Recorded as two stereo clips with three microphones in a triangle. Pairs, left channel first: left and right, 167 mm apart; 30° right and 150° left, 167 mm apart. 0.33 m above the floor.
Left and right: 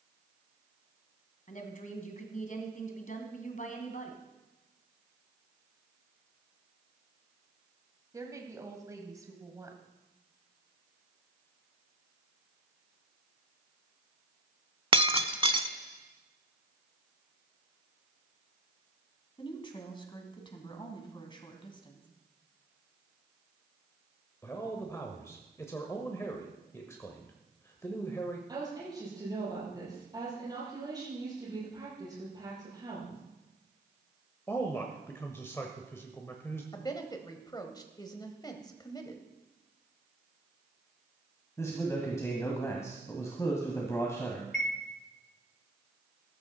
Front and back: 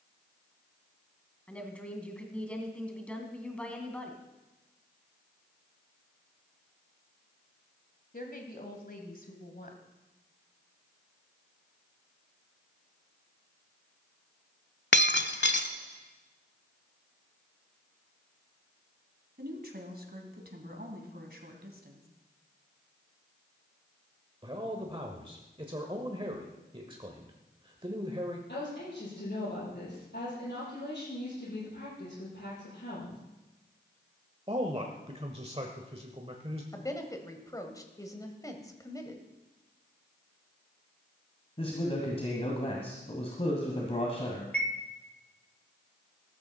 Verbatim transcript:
I never dreamed you could need anything to be done for you by anybody. There may be old ladies who will want. The new trail skirted the timber only for a short distance. By all the powers, it's our own Harry, he exclaimed. The new Harry. I was anxious to know about this, as inoculation used to be the practice with packs of hounds. All life becomes a psychophysical mechanism. A benefit reproached is an offense committed. This window contained no glass, but was closed with a broad shutter.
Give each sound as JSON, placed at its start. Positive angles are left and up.
{"t": 1.5, "sound": "a woman speaking", "azimuth_deg": 50, "distance_m": 2.0}
{"t": 8.1, "sound": "a woman speaking", "azimuth_deg": -20, "distance_m": 1.9}
{"t": 14.9, "sound": "breaking glass", "azimuth_deg": -30, "distance_m": 0.7}
{"t": 19.4, "sound": "a woman speaking", "azimuth_deg": 150, "distance_m": 2.5}
{"t": 24.4, "sound": "a man speaking", "azimuth_deg": 145, "distance_m": 1.2}
{"t": 28.5, "sound": "a woman speaking", "azimuth_deg": -20, "distance_m": 8.0}
{"t": 34.5, "sound": "a man speaking", "azimuth_deg": 150, "distance_m": 1.1}
{"t": 36.7, "sound": "a woman speaking", "azimuth_deg": 30, "distance_m": 1.6}
{"t": 41.6, "sound": "a man speaking", "azimuth_deg": 20, "distance_m": 1.8}
{"t": 44.5, "sound": "a chime", "azimuth_deg": -110, "distance_m": 2.0}